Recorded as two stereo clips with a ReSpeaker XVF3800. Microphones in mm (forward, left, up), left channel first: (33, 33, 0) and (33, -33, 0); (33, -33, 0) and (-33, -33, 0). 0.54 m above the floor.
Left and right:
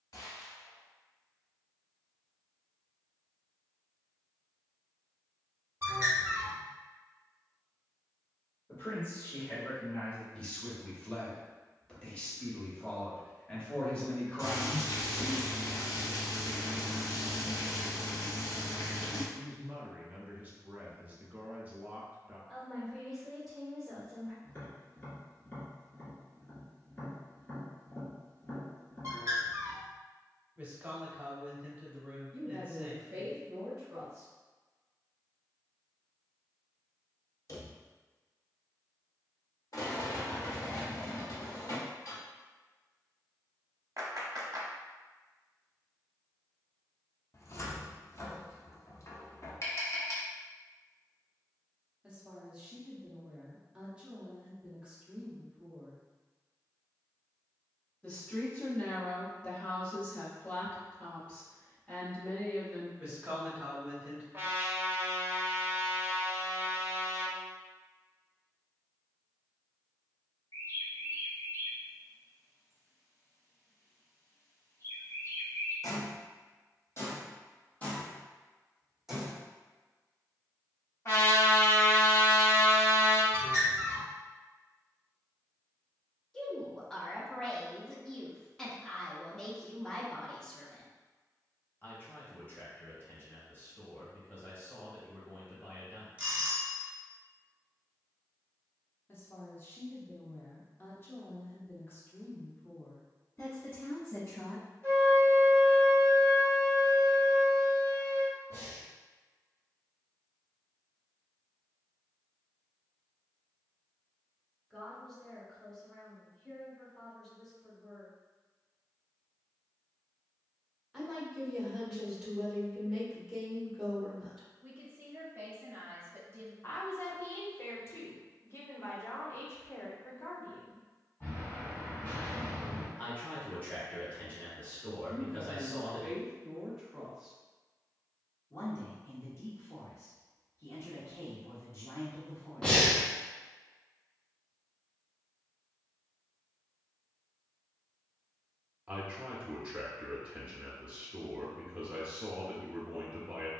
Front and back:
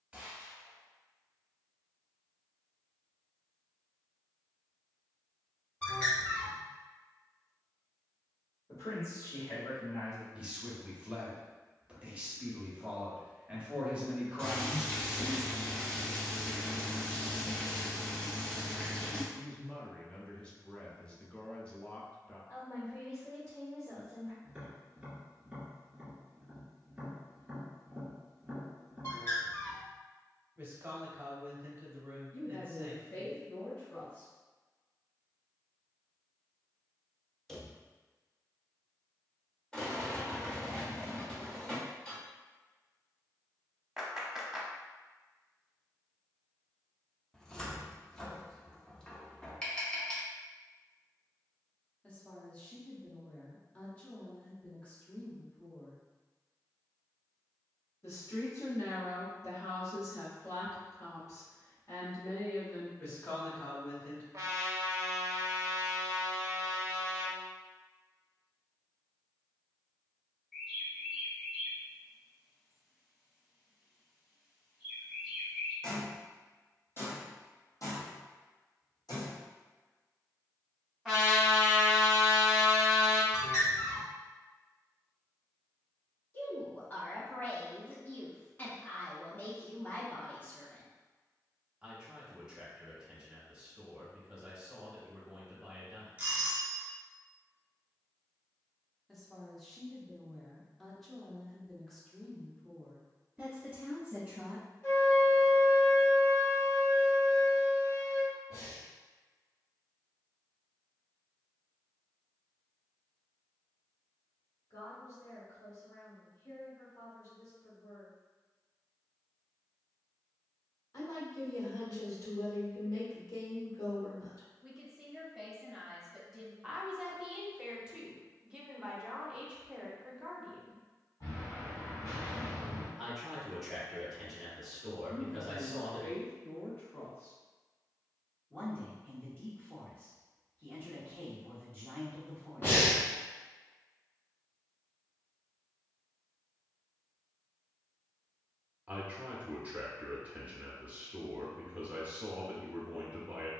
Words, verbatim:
The prince she had recognized the He swiftly fled, but they speedily followed, and for his many crimes He was muttering under his breath as the guards locked Doctor Oh, my previously obtained results and Raskolnikov went into the room You have neither mid-sing. faith nor trust. As far as she had been aware, Aunt Joanna had been extremely poor. The streets are narrow, the houses have flat tops, and many of them Raskolnikov went into You are a brave youth, and I will make you my body servant. I tried to attract your attention at the store because I saw that you were going to buy a diamond. As far as she had been aware, Aunt Joanna had been extremely poor. That's the town, said Trot. God was there, close around them, hearing her father's whispered word. I might give you a hunch as to whether you can make the game go or not. We could see her face and eyes, but dim. I was at the infare, too, given by John H. Parrott, her guardian. I tried to attract your attention at the store you because I saw that faith nor trust. One day, in the deep forest, he entered a cave where the giant of the forest I tried to attract your attention at the store because I saw that you were going to buy a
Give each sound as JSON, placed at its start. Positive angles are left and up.
{"t": 0.1, "sound": "a gunshot", "azimuth_deg": 105, "distance_m": 1.0}
{"t": 5.8, "sound": "a bird", "azimuth_deg": -65, "distance_m": 0.9}
{"t": 8.7, "sound": "a man speaking", "azimuth_deg": 35, "distance_m": 1.6}
{"t": 10.3, "sound": "a man speaking", "azimuth_deg": 135, "distance_m": 0.8}
{"t": 14.4, "sound": "boiling", "azimuth_deg": 70, "distance_m": 0.9}
{"t": 19.3, "sound": "a man speaking", "azimuth_deg": -60, "distance_m": 0.6}
{"t": 22.5, "sound": "a woman speaking", "azimuth_deg": -5, "distance_m": 1.6}
{"t": 24.4, "sound": "tapping", "azimuth_deg": 115, "distance_m": 1.5}
{"t": 29.0, "sound": "a bird", "azimuth_deg": -50, "distance_m": 0.7}
{"t": 30.6, "sound": "a man speaking", "azimuth_deg": -140, "distance_m": 0.8}
{"t": 32.3, "sound": "a woman speaking", "azimuth_deg": -40, "distance_m": 1.1}
{"t": 37.5, "sound": "a drawer", "azimuth_deg": 85, "distance_m": 0.8}
{"t": 39.7, "sound": "a rattle", "azimuth_deg": 75, "distance_m": 1.1}
{"t": 44.0, "sound": "a clap", "azimuth_deg": -100, "distance_m": 0.7}
{"t": 47.3, "sound": "a cupboard door", "azimuth_deg": 75, "distance_m": 0.6}
{"t": 49.6, "sound": "tapping", "azimuth_deg": 75, "distance_m": 0.8}
{"t": 52.0, "sound": "a woman speaking", "azimuth_deg": -40, "distance_m": 0.9}
{"t": 58.0, "sound": "a woman speaking", "azimuth_deg": 20, "distance_m": 1.5}
{"t": 63.0, "sound": "a man speaking", "azimuth_deg": -35, "distance_m": 1.6}
{"t": 64.3, "sound": "a trumpet", "azimuth_deg": -140, "distance_m": 0.6}
{"t": 70.5, "sound": "a bird", "azimuth_deg": 95, "distance_m": 1.1}
{"t": 75.8, "sound": "footsteps", "azimuth_deg": 75, "distance_m": 1.3}
{"t": 81.0, "sound": "a trumpet", "azimuth_deg": 90, "distance_m": 1.5}
{"t": 83.3, "sound": "a bird", "azimuth_deg": -40, "distance_m": 1.3}
{"t": 86.3, "sound": "a woman speaking", "azimuth_deg": 15, "distance_m": 0.8}
{"t": 91.8, "sound": "a man speaking", "azimuth_deg": 115, "distance_m": 1.1}
{"t": 96.2, "sound": "a doorbell", "azimuth_deg": -135, "distance_m": 1.2}
{"t": 99.1, "sound": "a woman speaking", "azimuth_deg": 85, "distance_m": 0.8}
{"t": 103.4, "sound": "a woman speaking", "azimuth_deg": 110, "distance_m": 1.3}
{"t": 104.8, "sound": "a flute", "azimuth_deg": 40, "distance_m": 1.8}
{"t": 108.5, "sound": "breathing", "azimuth_deg": 35, "distance_m": 1.5}
{"t": 114.7, "sound": "a woman speaking", "azimuth_deg": 5, "distance_m": 1.3}
{"t": 120.9, "sound": "a woman speaking", "azimuth_deg": -10, "distance_m": 1.3}
{"t": 124.6, "sound": "a woman speaking", "azimuth_deg": -100, "distance_m": 0.8}
{"t": 126.6, "sound": "a woman speaking", "azimuth_deg": 110, "distance_m": 0.8}
{"t": 131.2, "sound": "an explosion", "azimuth_deg": 30, "distance_m": 1.9}
{"t": 133.0, "sound": "a man speaking", "azimuth_deg": 85, "distance_m": 1.0}
{"t": 135.1, "sound": "a woman speaking", "azimuth_deg": -20, "distance_m": 0.7}
{"t": 138.5, "sound": "a man speaking", "azimuth_deg": 65, "distance_m": 1.1}
{"t": 142.6, "sound": "breathing", "azimuth_deg": 20, "distance_m": 0.7}
{"t": 148.9, "sound": "a man speaking", "azimuth_deg": -140, "distance_m": 0.6}